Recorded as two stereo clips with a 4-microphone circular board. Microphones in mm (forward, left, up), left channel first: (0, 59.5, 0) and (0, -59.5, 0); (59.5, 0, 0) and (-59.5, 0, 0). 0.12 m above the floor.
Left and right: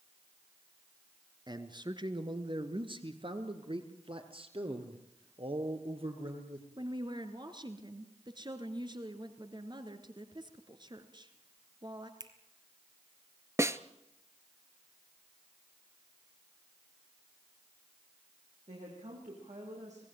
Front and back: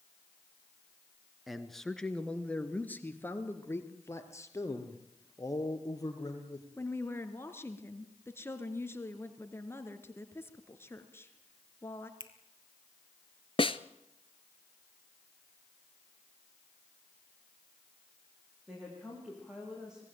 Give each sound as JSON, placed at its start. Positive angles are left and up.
{"t": 1.5, "sound": "a man speaking", "azimuth_deg": -90, "distance_m": 1.8}
{"t": 6.8, "sound": "a woman speaking", "azimuth_deg": -60, "distance_m": 2.5}
{"t": 12.2, "sound": "a finger snap", "azimuth_deg": -40, "distance_m": 2.0}
{"t": 13.6, "sound": "a snare drum", "azimuth_deg": -30, "distance_m": 0.7}
{"t": 18.7, "sound": "a woman speaking", "azimuth_deg": -95, "distance_m": 6.5}